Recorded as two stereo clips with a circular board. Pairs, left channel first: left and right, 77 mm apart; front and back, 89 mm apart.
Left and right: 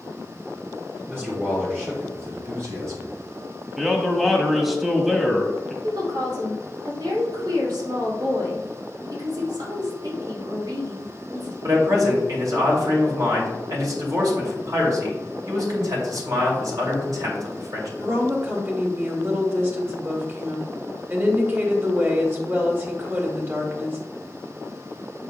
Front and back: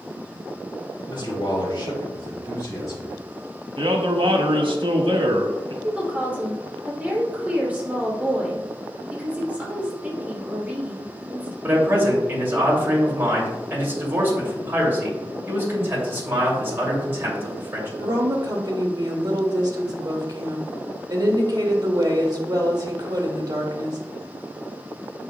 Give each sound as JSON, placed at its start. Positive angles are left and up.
{"t": 1.1, "sound": "a man speaking", "azimuth_deg": -20, "distance_m": 2.5}
{"t": 3.8, "sound": "a man speaking", "azimuth_deg": -175, "distance_m": 1.4}
{"t": 5.8, "sound": "a woman speaking", "azimuth_deg": -110, "distance_m": 2.5}
{"t": 11.6, "sound": "a man speaking", "azimuth_deg": -120, "distance_m": 2.0}
{"t": 18.0, "sound": "a woman speaking", "azimuth_deg": -145, "distance_m": 1.8}